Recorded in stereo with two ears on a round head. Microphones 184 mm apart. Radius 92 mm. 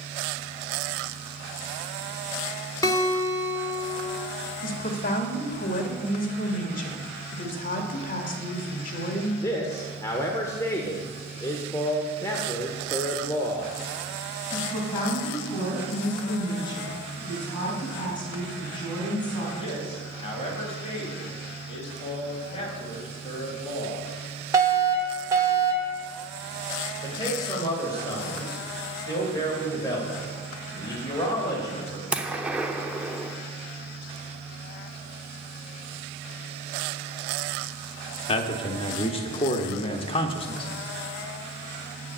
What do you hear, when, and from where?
2.8 s a guitar: 20° left (ahead or behind), 1.5 m
4.6 s a woman speaking: 45° left (ahead or behind), 1.5 m
9.4 s a man speaking: 15° left (ahead or behind), 0.9 m
14.5 s a woman speaking: 25° left (ahead or behind), 4 m
19.6 s a man speaking: 30° left (ahead or behind), 3 m
24.5 s a fire alarm: 20° right (ahead or behind), 2 m
27.0 s a man speaking: 20° left (ahead or behind), 2.5 m
32.1 s a gunshot: 5° right (ahead or behind), 0.7 m
38.3 s a man speaking: 30° left (ahead or behind), 0.9 m